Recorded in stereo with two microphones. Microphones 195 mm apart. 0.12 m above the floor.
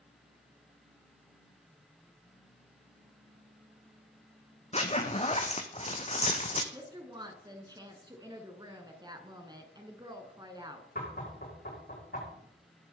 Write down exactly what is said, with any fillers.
Mister Watson chanced to enter the room at that moment, and the girl cried out.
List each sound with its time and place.
4.7 s a zipper: 35° left (ahead or behind), 1.2 m
6.7 s a woman speaking: 20° right (ahead or behind), 1.4 m
10.9 s knocking: 60° left (ahead or behind), 6.5 m